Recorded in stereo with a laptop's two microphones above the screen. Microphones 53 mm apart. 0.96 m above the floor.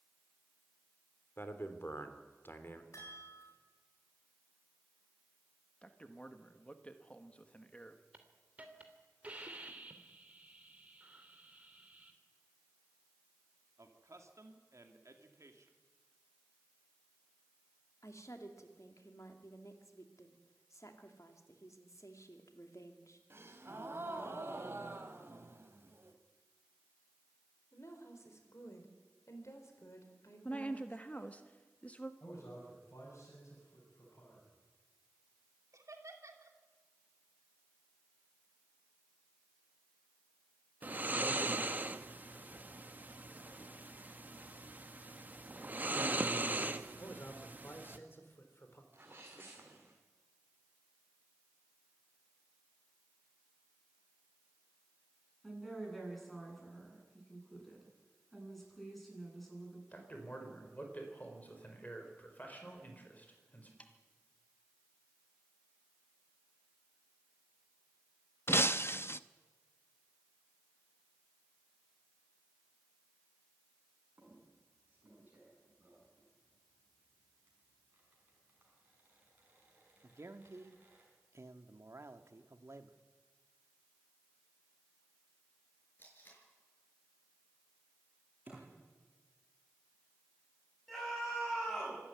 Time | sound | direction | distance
1.4 | a man speaking | 45° left (ahead or behind) | 3 m
2.9 | a chime | 70° left (ahead or behind) | 7 m
5.8 | a man speaking | 25° left (ahead or behind) | 1.3 m
8.1 | a hiss | 25° right (ahead or behind) | 3 m
13.8 | a man speaking | 75° right (ahead or behind) | 2.5 m
18.0 | a woman speaking | 75° left (ahead or behind) | 2.5 m
23.3 | a gasp | 50° right (ahead or behind) | 2.5 m
27.7 | a woman speaking | 65° left (ahead or behind) | 4.5 m
30.4 | a woman speaking | 25° left (ahead or behind) | 1.2 m
32.2 | a man speaking | 65° left (ahead or behind) | 6.5 m
35.7 | laughter | 80° right | 2.5 m
40.8 | snoring | 35° right (ahead or behind) | 1.3 m
47.0 | a man speaking | 45° left (ahead or behind) | 4 m
48.9 | a sneeze | 45° right (ahead or behind) | 2.5 m
55.4 | a woman speaking | 5° left (ahead or behind) | 9 m
59.9 | a man speaking | 30° left (ahead or behind) | 4.5 m
63.8 | a snare drum | 25° left (ahead or behind) | 1.5 m
68.5 | breaking glass | 50° left (ahead or behind) | 0.7 m
74.2 | a squeak | 35° right (ahead or behind) | 6 m
80.0 | a man speaking | 60° right (ahead or behind) | 1.6 m
86.0 | tape being pulled | 40° left (ahead or behind) | 8 m
88.5 | a thud | 35° right (ahead or behind) | 9.5 m
90.9 | a scream | 5° left (ahead or behind) | 6.5 m